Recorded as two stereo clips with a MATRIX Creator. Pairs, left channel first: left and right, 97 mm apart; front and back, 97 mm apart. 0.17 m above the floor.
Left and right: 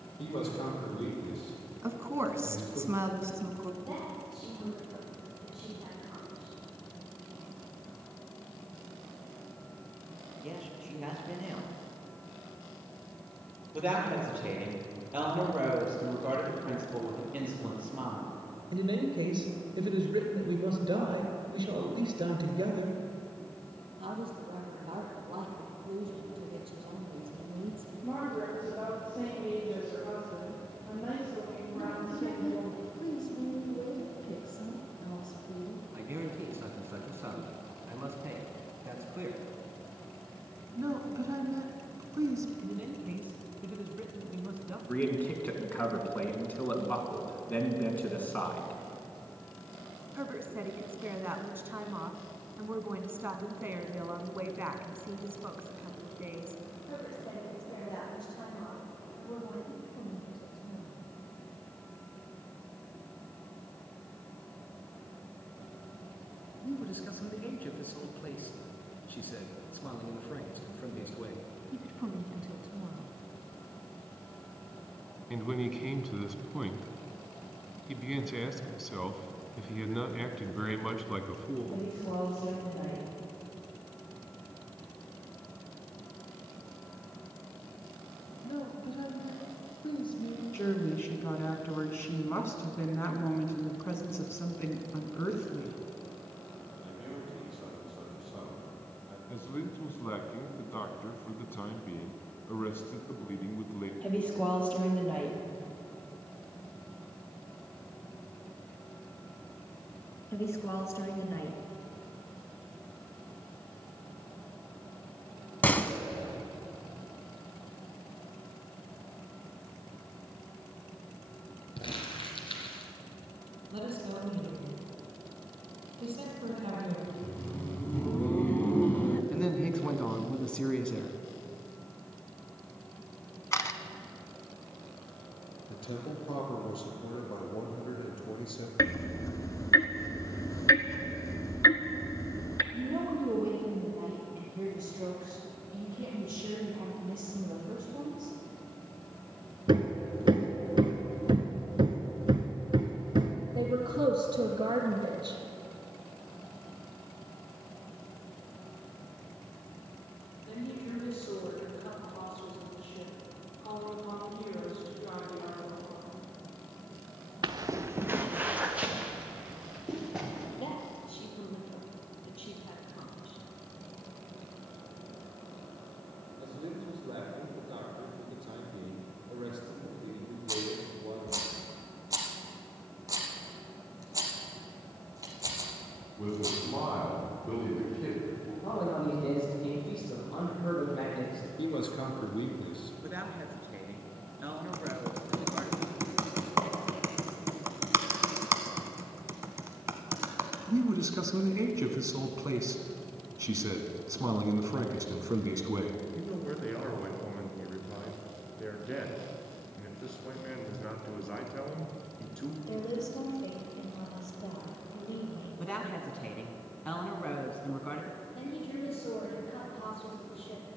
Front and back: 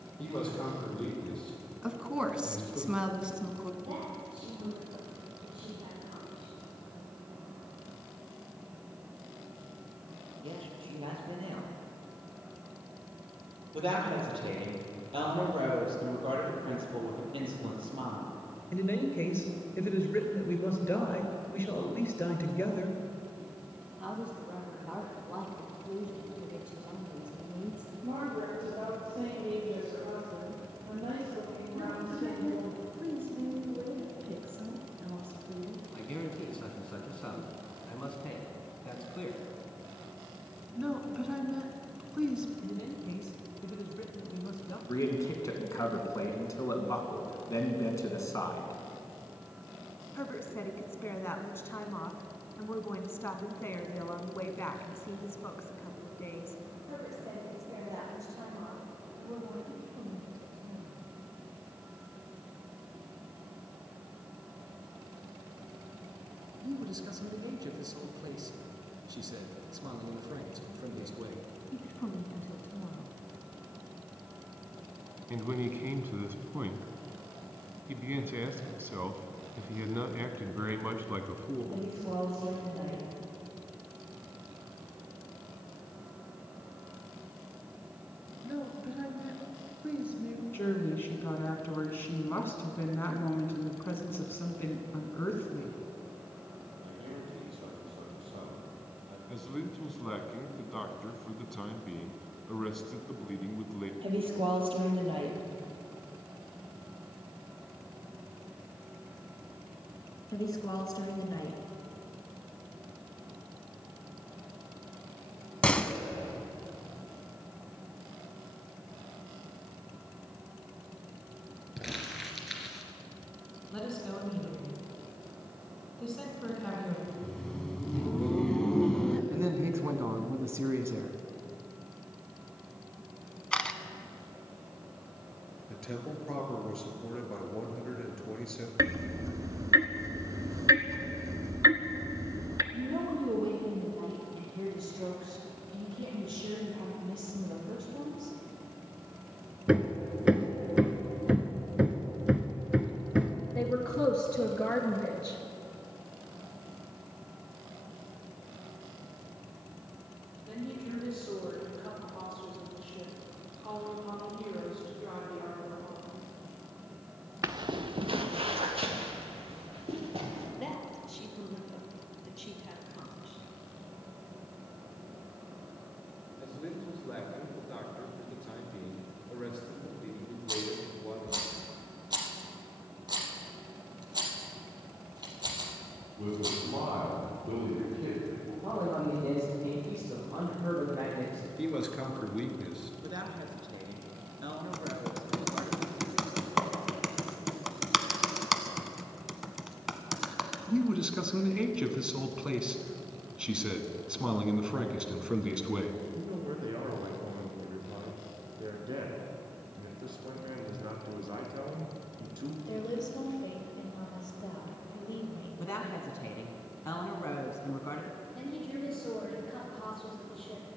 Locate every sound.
0.2 s a man speaking: 80° left, 6 m
1.8 s a woman speaking: 110° right, 1.3 m
3.8 s a woman speaking: straight behind, 5 m
10.4 s a man speaking: 175° right, 3.5 m
13.7 s a woman speaking: 165° right, 4.5 m
18.7 s a man speaking: 65° right, 2.5 m
24.0 s a woman speaking: 105° right, 4 m
28.0 s a woman speaking: 165° left, 4 m
31.7 s a woman speaking: 115° left, 2.5 m
35.9 s a man speaking: 65° right, 1.8 m
40.8 s a woman speaking: 105° right, 1.9 m
42.6 s a man speaking: 30° right, 1.2 m
44.9 s a man speaking: 30° left, 2 m
50.1 s a woman speaking: 40° right, 1.3 m
56.9 s a woman speaking: 125° left, 5 m
59.7 s a woman speaking: 125° left, 5 m
66.6 s a man speaking: 155° left, 1.7 m
71.7 s a woman speaking: 30° right, 1.2 m
75.3 s a man speaking: 175° right, 1.1 m
81.7 s a woman speaking: 125° left, 6 m
88.4 s a woman speaking: 105° left, 2.5 m
90.5 s a woman speaking: 45° left, 1.7 m
96.8 s a man speaking: 175° right, 5 m
99.3 s a man speaking: 85° left, 1.1 m
104.0 s a woman speaking: 165° left, 3.5 m
110.3 s a woman speaking: 35° left, 2 m
115.6 s a door slam: 55° left, 0.7 m
121.8 s crumpling: 90° left, 2.5 m
123.7 s a woman speaking: 85° right, 4.5 m
127.1 s laughter: 70° left, 1.0 m
129.3 s a man speaking: 160° left, 1.2 m
133.5 s a camera shutter: 70° left, 0.8 m
135.7 s a man speaking: 85° left, 2.5 m
138.8 s ticking: 135° left, 0.7 m
142.7 s a woman speaking: 160° right, 4 m
149.7 s hammering: 105° right, 1.1 m
153.6 s a woman speaking: 75° right, 2.5 m
160.4 s a woman speaking: 95° left, 6.5 m
167.4 s footsteps: 125° right, 0.7 m; by 170.4 s 175° right, 5 m
170.6 s a woman speaking: 90° left, 3.5 m
176.4 s a man speaking: 75° right, 3 m
180.5 s a rattle: 140° right, 2.5 m
186.2 s a man speaking: 170° left, 6 m
188.6 s a man speaking: 120° left, 7.5 m
191.6 s a man speaking: 100° left, 2.5 m
193.0 s a woman speaking: 155° right, 1.9 m
194.7 s typing on a keyboard: 95° right, 1.0 m
200.7 s a man speaking: 105° right, 1.5 m
206.2 s a man speaking: 170° left, 2.5 m
212.7 s a woman speaking: 45° left, 3.5 m
215.6 s a woman speaking: 25° left, 1.3 m
218.3 s a woman speaking: 90° left, 5.5 m